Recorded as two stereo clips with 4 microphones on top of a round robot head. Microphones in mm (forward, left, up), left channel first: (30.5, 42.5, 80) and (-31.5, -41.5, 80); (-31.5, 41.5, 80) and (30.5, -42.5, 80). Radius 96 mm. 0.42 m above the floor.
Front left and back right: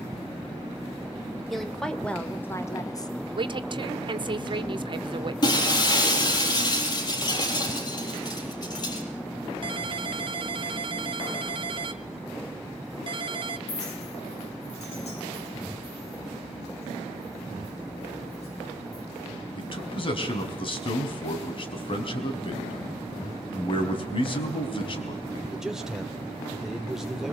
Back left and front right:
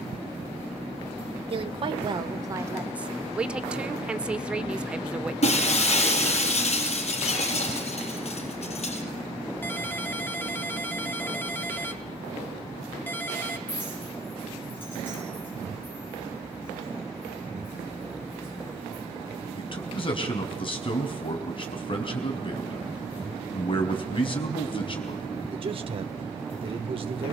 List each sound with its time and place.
1.5 s a woman speaking: 35° right, 3 m; by 3.2 s 30° left, 1.8 m
3.4 s a woman speaking: 130° right, 1.8 m
5.4 s breaking glass: 105° left, 4.5 m
9.6 s a ringtone: 165° right, 1.3 m
13.7 s a clink: 55° left, 9.5 m
19.6 s a man speaking: 90° left, 4.5 m
25.5 s a man speaking: 40° right, 1.4 m